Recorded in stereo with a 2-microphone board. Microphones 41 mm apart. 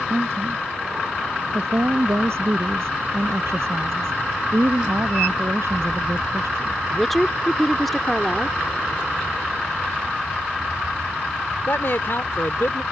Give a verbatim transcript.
Okay. Perform those duties and exercises, reading all the operations of a good Christian. Richard? Repeated Mister Carlyle. That may account for a good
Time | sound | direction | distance
0.1 | a woman speaking | 70° right (ahead or behind) | ?
6.9 | a woman speaking | 5° left (ahead or behind) | ?
11.7 | a man speaking | 60° left (ahead or behind) | ?